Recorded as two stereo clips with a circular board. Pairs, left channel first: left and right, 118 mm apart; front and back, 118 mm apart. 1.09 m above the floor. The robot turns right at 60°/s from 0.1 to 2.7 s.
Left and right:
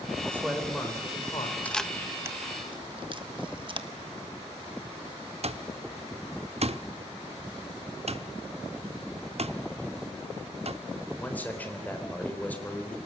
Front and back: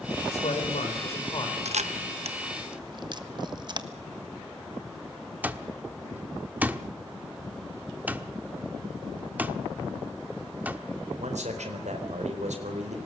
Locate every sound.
0.3 s a man speaking: 20° right, 5.5 m; by 1.6 s 55° left, 5.5 m
1.6 s a camera shutter: 165° left, 1.4 m; by 3.9 s 130° right, 1.4 m
5.4 s an alarm clock: 105° right, 1.1 m
11.2 s a man speaking: 165° left, 4 m